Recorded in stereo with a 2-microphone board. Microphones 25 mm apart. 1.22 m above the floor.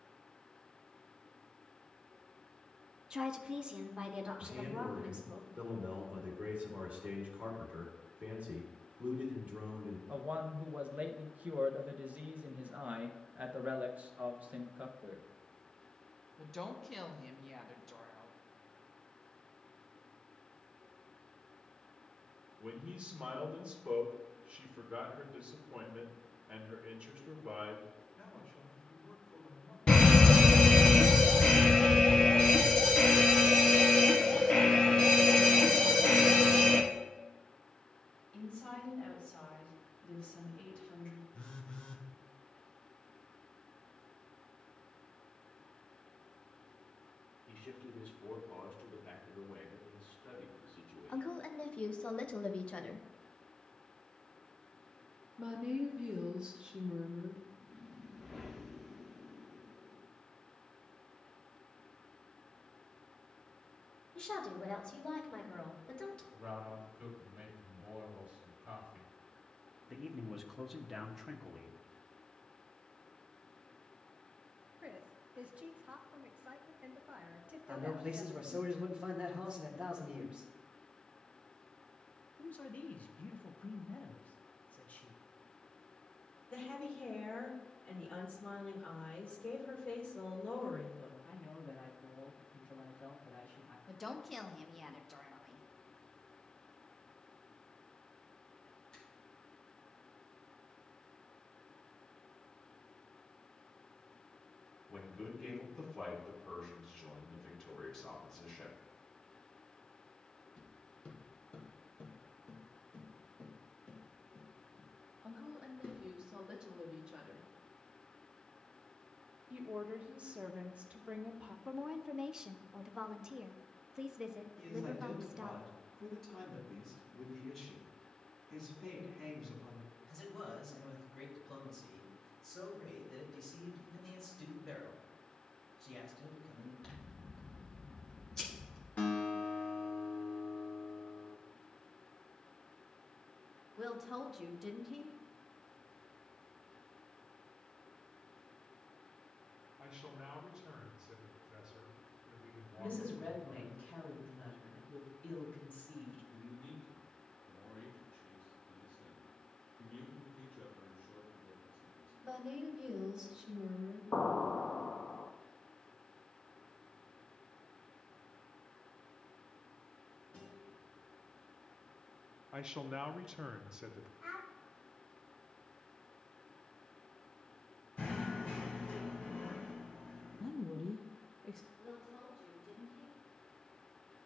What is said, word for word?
Try to please him by the adoption of rock principle. Philomel by the grace of our stage carpenter, Fancy, fluted and droned in of one who was lately cured of a disease in his eye at the relics of Saint Cuthbert. But don't kill him, he added Doro. When he smiled and spoke, she forgot her disappointment, and her interest revived. Now I shall have to work for my mother. Inside and outside live some eight hundred. He shifted his forepaws to the back of the wagon and studied the situation. Uncle and nephew saw little of each other. My native hills, she murmured. You shall do what else you like, my girl, but don't... Route on the cook and make him boil us some coffee. The evening was closing down tranquilly. Chris, his cheeks hot from excitement and the fire, tipped I know places where soldiers wouldn't find that horse in a thousand years. Whose are these beautiful green meadows? Said she. The heavy hair and the unsmiling eyes gave her face a lowering look. I know that I called until I felt that I should have to... But don't kill him, he added dryly. When Good gave up the fight, the Persians joined the victorious opposition. Uncle and nephew saw little of each other. He ordered his servants to bring a pot. For more information or to volunteer, please visit LibriVox dot org. For the time at least, with the issue. His fate hangs upon it. As it was, and with great diplomacy, so great that it deceived even the astute Beryl. She asked him to come in. Will told you, didn't he? I shall now return, said the professor. Missus Redmayne carried the letter with ill-conceived beauty. The more ancient chiefs who listened communed with each other in short deliverances. My native hills, she murmured. I shall now return, said the I'm Woody. Ex- Will told you, didn't he?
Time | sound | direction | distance
3.1 | a woman speaking | 30° right (ahead or behind) | 0.6 m
4.4 | a man speaking | 70° right (ahead or behind) | 2 m
10.1 | a man speaking | 70° right (ahead or behind) | 0.7 m
16.4 | a woman speaking | centre (ahead or behind) | 0.8 m
22.6 | a man speaking | 45° right (ahead or behind) | 1.6 m
28.1 | a man speaking | 55° left (ahead or behind) | 3 m
29.9 | a fire alarm | 40° left (ahead or behind) | 1.2 m
38.3 | a woman speaking | 45° left (ahead or behind) | 3 m
41.3 | a phone buzzing | 50° left (ahead or behind) | 0.8 m
47.5 | a man speaking | 60° left (ahead or behind) | 3 m
51.1 | a woman speaking | 45° left (ahead or behind) | 0.5 m
55.4 | a woman speaking | 40° right (ahead or behind) | 0.7 m
57.6 | a whoosh | 10° left (ahead or behind) | 1.3 m
64.2 | a woman speaking | 45° left (ahead or behind) | 1.5 m
66.3 | a man speaking | 60° right (ahead or behind) | 2.5 m
69.9 | a man speaking | centre (ahead or behind) | 0.8 m
74.8 | a woman speaking | 50° right (ahead or behind) | 0.8 m
77.7 | a man speaking | 40° right (ahead or behind) | 1.6 m
82.4 | a man speaking | 65° left (ahead or behind) | 0.7 m
86.5 | a woman speaking | 75° left (ahead or behind) | 1.7 m
91.2 | a man speaking | 75° left (ahead or behind) | 2 m
93.9 | a woman speaking | 5° left (ahead or behind) | 0.8 m
98.9 | a finger snap | 25° left (ahead or behind) | 1.9 m
104.9 | a man speaking | 15° left (ahead or behind) | 3.5 m
110.6 | footsteps | 50° left (ahead or behind) | 1.9 m
115.2 | a woman speaking | 40° right (ahead or behind) | 1.4 m
119.5 | a woman speaking | 50° right (ahead or behind) | 0.8 m
121.7 | a woman speaking | 20° right (ahead or behind) | 0.6 m
124.6 | a man speaking | 5° left (ahead or behind) | 3 m
130.1 | a man speaking | 10° left (ahead or behind) | 2.5 m
136.8 | scissors | 15° left (ahead or behind) | 1.8 m
139.0 | a guitar | 80° left | 1.4 m
143.8 | a woman speaking | 5° right (ahead or behind) | 0.9 m
149.8 | a man speaking | 35° right (ahead or behind) | 1.4 m
152.8 | a woman speaking | 60° left (ahead or behind) | 3.5 m
156.3 | a man speaking | 55° left (ahead or behind) | 2.5 m
162.2 | a woman speaking | 30° right (ahead or behind) | 1.2 m
164.1 | an explosion | 60° left (ahead or behind) | 0.7 m
170.3 | a guitar | 40° left (ahead or behind) | 3.5 m
172.5 | a man speaking | 25° right (ahead or behind) | 0.6 m
174.2 | a child speaking | 20° right (ahead or behind) | 2.5 m
178.0 | knocking | 75° left (ahead or behind) | 2.5 m
180.4 | a woman speaking | 5° left (ahead or behind) | 0.6 m
181.8 | a woman speaking | 10° left (ahead or behind) | 3.5 m